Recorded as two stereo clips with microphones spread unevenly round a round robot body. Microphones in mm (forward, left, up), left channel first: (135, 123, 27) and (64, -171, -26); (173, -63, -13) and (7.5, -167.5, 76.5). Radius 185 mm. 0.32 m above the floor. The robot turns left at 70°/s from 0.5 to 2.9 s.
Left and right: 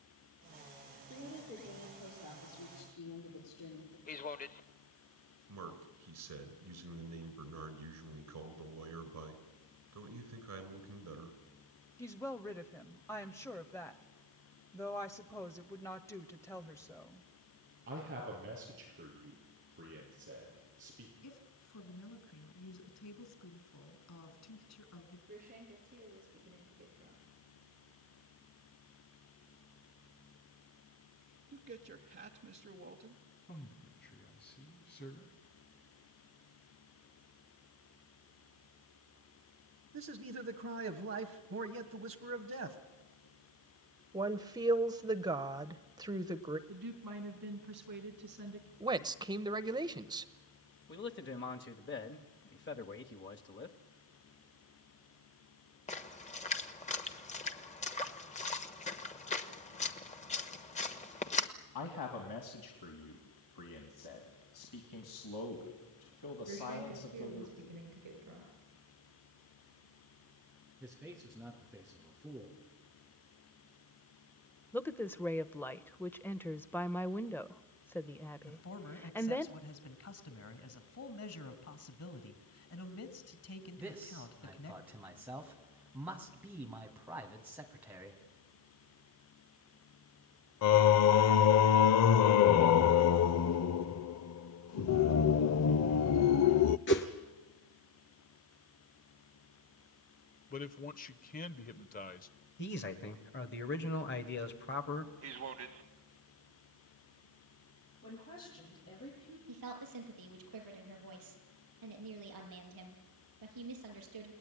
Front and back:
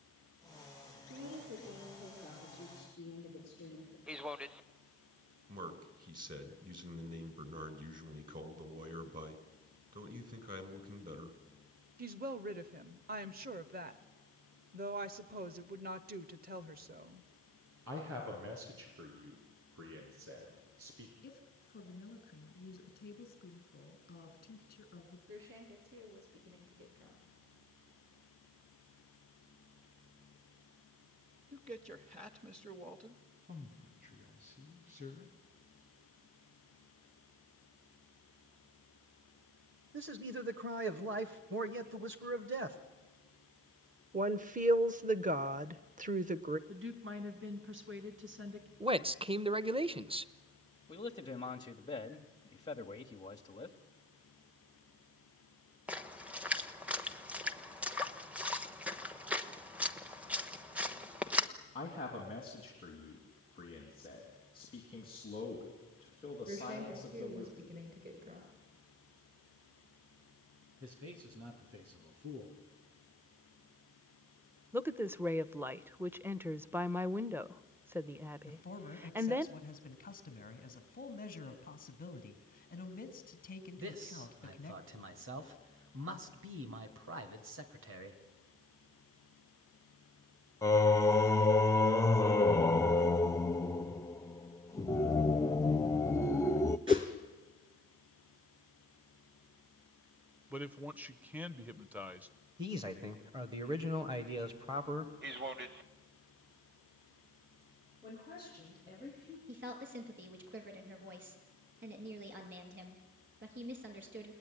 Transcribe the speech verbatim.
Three of the Daily Post officers reached the end of its journey. He's wounded. Mark, he said, using the name Bernard usually called the lawyer by, don't you think I'm looking better? He's well rid of him, I am sure of that. Though I suppose it would not do to tell her so. I have a message for you, Brienne said. Speak. If, for vanilla cream, use a tablespoonful of tincture of the Gershon Garcia was beginning to get drunk. You get your hat, Mister Walton? Fine country, I see, sir. This is neither the cry of life nor yet the whisper of death. One feels the god through the grip. The Duke might have been persuaded to send a... Whence came the regulations? We lifted him onto the bed. A featherweight he was to lift. I have a message for you, Brienne said, speaking slowly to fill the silence of the room. Was beginning to get drunk. His face is not the face of a fool. Look at this ray of light which enters by my window, said the Abbé. The former and then what has been customary as a full measure of possibility and omits to take into this, account the I thought to myself, must be my private secretary. But if once she can be hypnotized... These, I think, are the original ideas proper... He's wounded. When questioned, every... He felt the sympathy which quivered in her voice, and it nearly unmanned him. But he misunderstood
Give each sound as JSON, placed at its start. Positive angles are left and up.
{"t": 1.1, "sound": "a woman speaking", "azimuth_deg": -160, "distance_m": 6.5}
{"t": 4.1, "sound": "a man speaking", "azimuth_deg": 40, "distance_m": 0.9}
{"t": 5.5, "sound": "a man speaking", "azimuth_deg": -95, "distance_m": 4.0}
{"t": 12.0, "sound": "a woman speaking", "azimuth_deg": 165, "distance_m": 1.1}
{"t": 17.9, "sound": "a man speaking", "azimuth_deg": -160, "distance_m": 5.0}
{"t": 21.2, "sound": "a woman speaking", "azimuth_deg": 50, "distance_m": 4.0}
{"t": 25.3, "sound": "a woman speaking", "azimuth_deg": -165, "distance_m": 7.0}
{"t": 31.5, "sound": "a man speaking", "azimuth_deg": -80, "distance_m": 1.6}
{"t": 33.5, "sound": "a man speaking", "azimuth_deg": 140, "distance_m": 3.0}
{"t": 39.9, "sound": "a man speaking", "azimuth_deg": -125, "distance_m": 1.6}
{"t": 44.1, "sound": "a woman speaking", "azimuth_deg": -95, "distance_m": 1.0}
{"t": 46.7, "sound": "a woman speaking", "azimuth_deg": -130, "distance_m": 4.0}
{"t": 48.8, "sound": "a man speaking", "azimuth_deg": -65, "distance_m": 0.9}
{"t": 50.9, "sound": "a man speaking", "azimuth_deg": 30, "distance_m": 1.4}
{"t": 55.9, "sound": "a splash", "azimuth_deg": 30, "distance_m": 1.2}
{"t": 61.8, "sound": "a man speaking", "azimuth_deg": 80, "distance_m": 3.0}
{"t": 66.5, "sound": "a woman speaking", "azimuth_deg": -105, "distance_m": 5.5}
{"t": 70.8, "sound": "a man speaking", "azimuth_deg": 170, "distance_m": 3.5}
{"t": 74.7, "sound": "a woman speaking", "azimuth_deg": -20, "distance_m": 0.9}
{"t": 78.5, "sound": "a man speaking", "azimuth_deg": 40, "distance_m": 2.5}
{"t": 83.8, "sound": "a man speaking", "azimuth_deg": 180, "distance_m": 2.0}
{"t": 90.6, "sound": "singing", "azimuth_deg": 65, "distance_m": 0.5}
{"t": 96.9, "sound": "a whoosh", "azimuth_deg": 135, "distance_m": 1.3}
{"t": 100.5, "sound": "a man speaking", "azimuth_deg": 55, "distance_m": 0.9}
{"t": 102.6, "sound": "a man speaking", "azimuth_deg": 120, "distance_m": 1.7}
{"t": 105.2, "sound": "a man speaking", "azimuth_deg": -110, "distance_m": 2.0}
{"t": 108.0, "sound": "a woman speaking", "azimuth_deg": 135, "distance_m": 9.5}
{"t": 109.5, "sound": "a woman speaking", "azimuth_deg": -125, "distance_m": 6.0}